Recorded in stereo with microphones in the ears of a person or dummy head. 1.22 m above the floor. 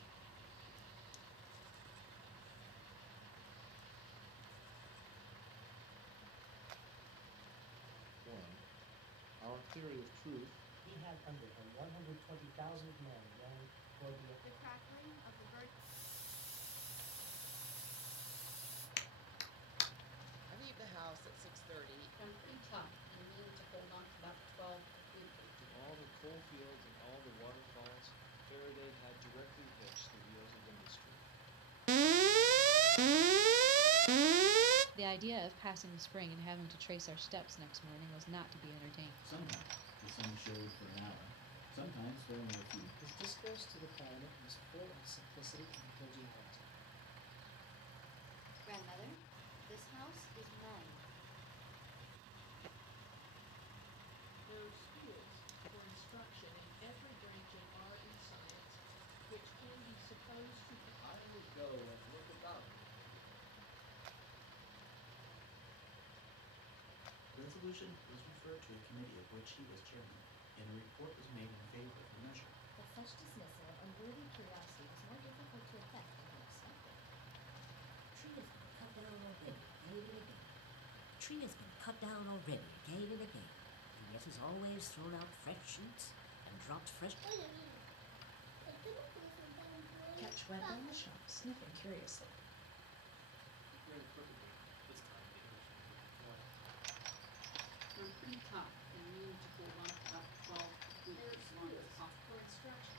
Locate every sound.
8.2 s a man speaking: 30° right (ahead or behind), 1.1 m
10.8 s a man speaking: 35° right (ahead or behind), 2.5 m
14.4 s a woman speaking: 55° left (ahead or behind), 0.7 m
15.8 s a hiss: 35° left (ahead or behind), 3 m
19.0 s a clap: 60° left (ahead or behind), 1.4 m
20.5 s a woman speaking: 20° right (ahead or behind), 1.0 m
22.2 s a woman speaking: 30° left (ahead or behind), 4.5 m
25.6 s a man speaking: 25° left (ahead or behind), 1.4 m
31.9 s an alarm: 40° right (ahead or behind), 0.7 m
35.0 s a woman speaking: 20° right (ahead or behind), 0.8 m
39.2 s a man speaking: 55° left (ahead or behind), 1.7 m
43.0 s a man speaking: 25° left (ahead or behind), 2.5 m
48.7 s a woman speaking: 5° left (ahead or behind), 3 m
54.5 s a woman speaking: 35° left (ahead or behind), 1.5 m
61.0 s a man speaking: 55° left (ahead or behind), 2.5 m
67.3 s a man speaking: 90° left, 3 m
72.8 s a woman speaking: 25° left (ahead or behind), 1.6 m
78.1 s a man speaking: 70° right (ahead or behind), 1.8 m
81.1 s a man speaking: 70° left (ahead or behind), 1.0 m
87.2 s a child speaking: 75° right (ahead or behind), 1.0 m
90.2 s a woman speaking: 15° left (ahead or behind), 2.5 m
93.7 s a man speaking: 75° right (ahead or behind), 3 m
98.0 s a woman speaking: 30° right (ahead or behind), 3.5 m
101.2 s a woman speaking: 65° left (ahead or behind), 2.5 m